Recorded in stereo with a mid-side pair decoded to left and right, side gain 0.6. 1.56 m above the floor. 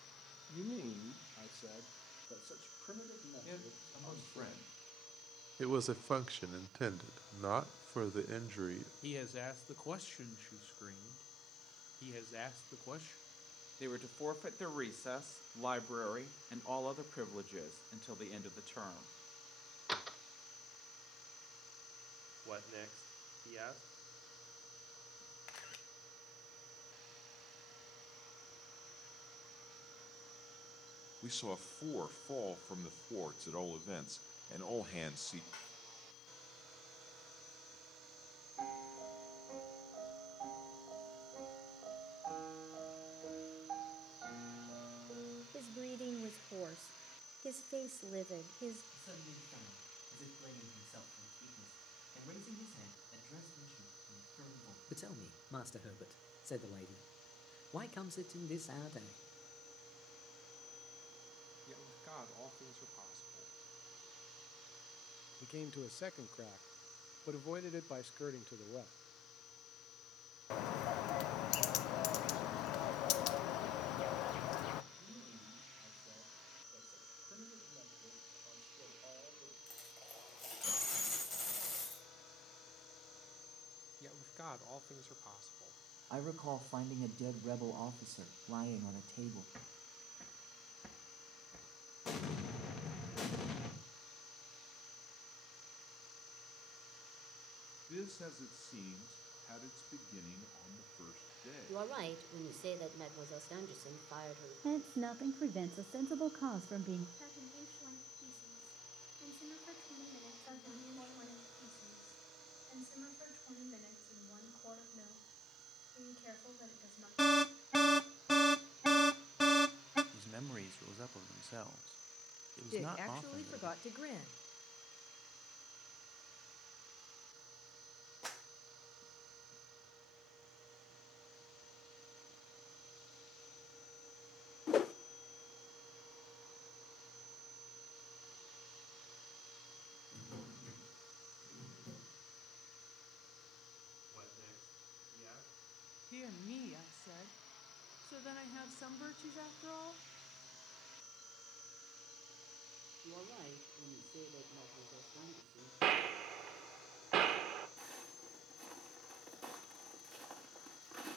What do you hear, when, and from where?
0.5 s a man speaking: 15° left, 1.6 m; by 4.4 s 35° left, 5 m
3.4 s a man speaking: 60° left, 3 m
5.6 s a man speaking: 35° right, 0.8 m
9.0 s a man speaking: 35° left, 1.4 m
13.8 s a woman speaking: 15° left, 1.8 m
19.9 s a door slam: straight ahead, 1.3 m
22.4 s a man speaking: 65° right, 1.5 m
25.5 s a camera shutter: 60° left, 1.5 m
31.2 s a man speaking: 10° left, 1.2 m
35.5 s dishes clattering: 60° left, 4.5 m
38.6 s a piano: 30° right, 3 m
45.5 s a woman speaking: 30° right, 1.3 m
48.9 s a man speaking: 15° left, 8 m
54.9 s a man speaking: 25° left, 1.6 m
61.7 s a man speaking: 10° right, 3 m
65.4 s a man speaking: 45° left, 0.7 m
70.5 s a bird: 65° left, 0.9 m
74.9 s a man speaking: 30° right, 4 m
79.7 s a dropped coin: 30° left, 4.5 m
84.0 s a man speaking: 5° left, 1.5 m
86.1 s a man speaking: 65° right, 1.0 m
89.5 s footsteps: 5° right, 5 m
92.0 s an explosion: 35° left, 3 m
97.9 s a man speaking: 15° left, 1.9 m
101.7 s a woman speaking: 55° right, 1.9 m
104.6 s a woman speaking: 35° right, 0.9 m
107.2 s a woman speaking: 15° left, 5 m
110.4 s a woman speaking: 30° left, 8.5 m
117.2 s an alarm: straight ahead, 1.4 m
120.1 s a man speaking: 15° right, 1.0 m
122.7 s a woman speaking: 40° left, 1.5 m
128.2 s a clap: straight ahead, 2.5 m
134.7 s a whoosh: 40° left, 0.6 m
140.1 s a drawer: 25° left, 7 m
144.1 s a man speaking: 25° left, 9.5 m
146.1 s a woman speaking: 55° left, 1.4 m
153.0 s a woman speaking: 55° right, 1.7 m
155.8 s a gunshot: 50° right, 1.9 m
157.8 s footsteps: 5° right, 7.5 m